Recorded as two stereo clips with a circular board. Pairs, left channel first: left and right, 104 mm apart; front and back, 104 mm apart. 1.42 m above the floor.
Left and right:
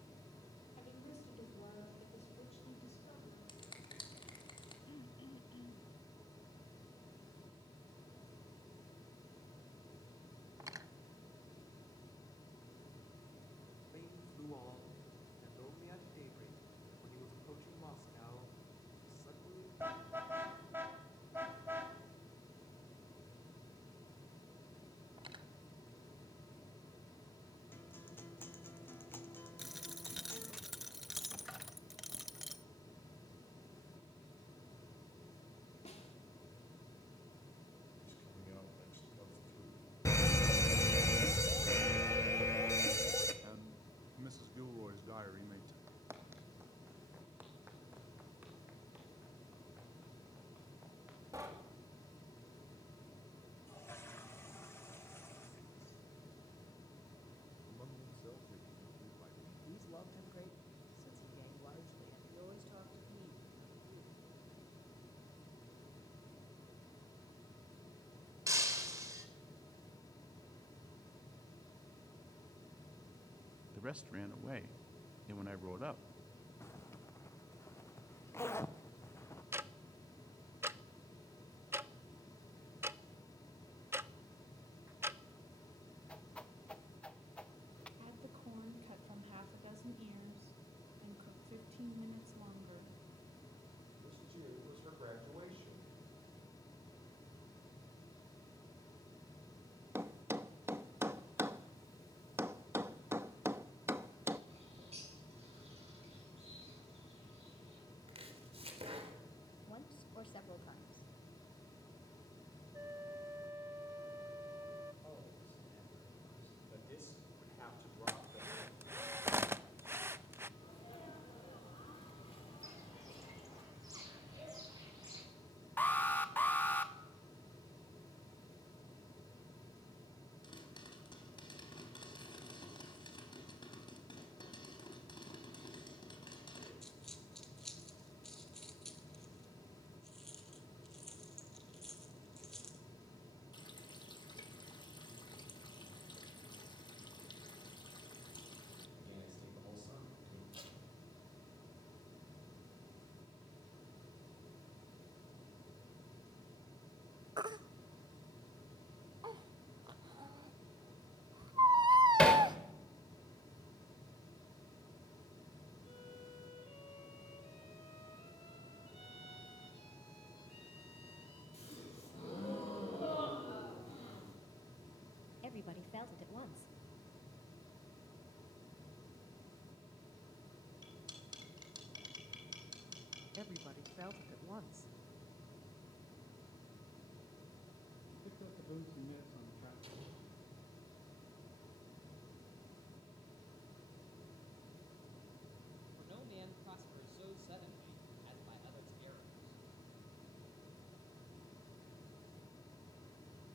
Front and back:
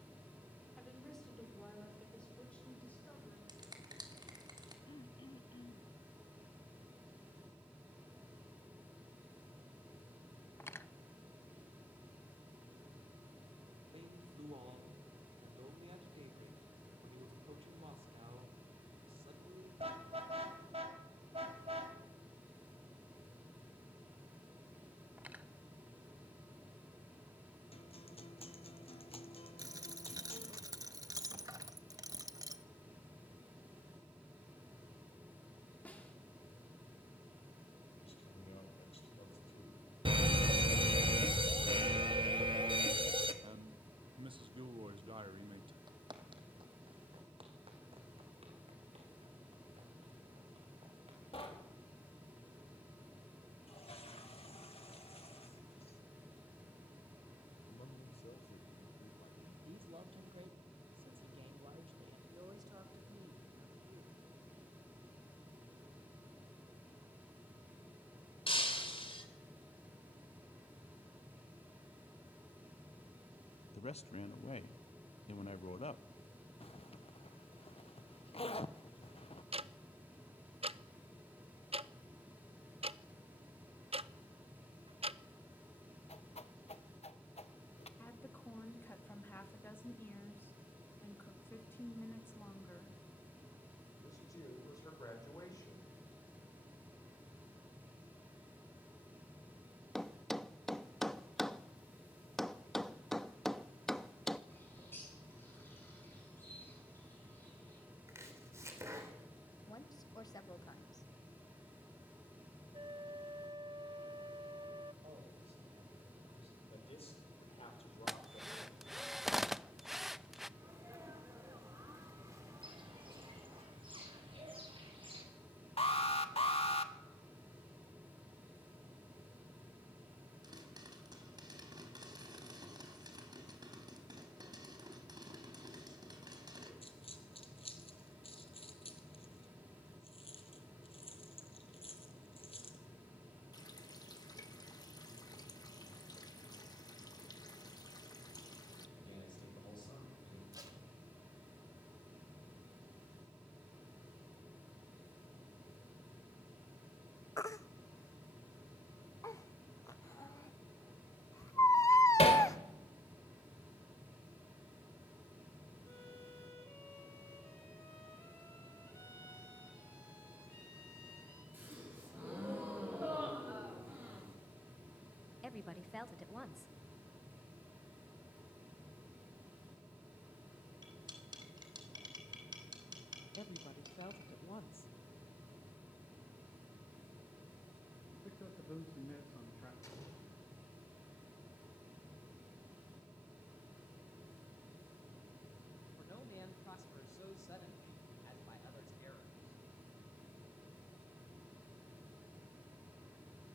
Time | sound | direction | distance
0.8 | a woman speaking | 90° left | 5.5 m
3.5 | a finger snap | 130° left | 3 m
4.9 | throat clearing | 45° left | 0.7 m
10.6 | cutlery clinking | 55° right | 0.7 m
13.9 | a man speaking | 155° left | 3.5 m
19.8 | a car horn | 160° right | 4.5 m
25.2 | cutlery clinking | 110° right | 1.0 m
27.7 | a guitar | 20° left | 1.1 m
29.6 | a dropped coin | 175° right | 0.8 m
35.9 | a snare drum | 75° left | 2.5 m
38.0 | a man speaking | 20° left | 5.5 m
40.0 | a fire alarm | 150° left | 1.5 m
43.4 | a man speaking | 145° right | 1.0 m
45.9 | footsteps | 150° right | 2.5 m
51.3 | knocking | 30° right | 2.5 m
53.7 | a toilet flushing | 25° left | 1.6 m
57.7 | a man speaking | 15° left | 1.2 m
59.6 | a man speaking | 150° left | 1.2 m
62.3 | a woman speaking | 130° right | 2.5 m
68.5 | breaking glass | 30° right | 2.5 m
73.7 | a man speaking | 10° right | 0.6 m
76.6 | a zipper | 25° left | 0.8 m
79.5 | ticking | 155° right | 0.6 m
86.1 | a whoosh | 10° left | 1.1 m
88.0 | a woman speaking | 70° right | 2 m
94.0 | a man speaking | 55° right | 7 m
100.0 | a thud | 80° right | 0.8 m
104.5 | a bird | 70° right | 8.5 m
108.1 | chopping | 115° right | 4 m
109.7 | a woman speaking | 50° left | 1.4 m
112.7 | a flute | 150° right | 0.6 m
115.0 | a man speaking | 165° left | 8 m
116.7 | a man speaking | 25° left | 6 m
118.1 | a drill | 95° right | 0.6 m
120.6 | a sneeze | 120° left | 3.5 m
122.6 | footsteps | 150° right | 3.5 m
125.8 | an alarm | 20° left | 1.6 m
130.4 | a pop | 130° left | 3.5 m
136.8 | a dropped coin | 5° left | 3 m
143.5 | a running tap | 50° left | 1.3 m
149.0 | a man speaking | 45° right | 7.5 m
150.5 | tape being pulled | 125° right | 2.5 m
157.4 | a baby crying | 55° right | 0.5 m
162.2 | hammering | 10° left | 3 m
165.8 | a violin | 60° left | 7 m
171.5 | a gasp | 110° left | 7.5 m
175.4 | a woman speaking | 90° left | 1.3 m
180.8 | cutlery clinking | 135° right | 3 m
183.4 | a woman speaking | 25° right | 1.2 m
188.1 | a man speaking | 70° left | 1.9 m
189.8 | an explosion | 60° right | 4 m
196.0 | a man speaking | 65° right | 1.7 m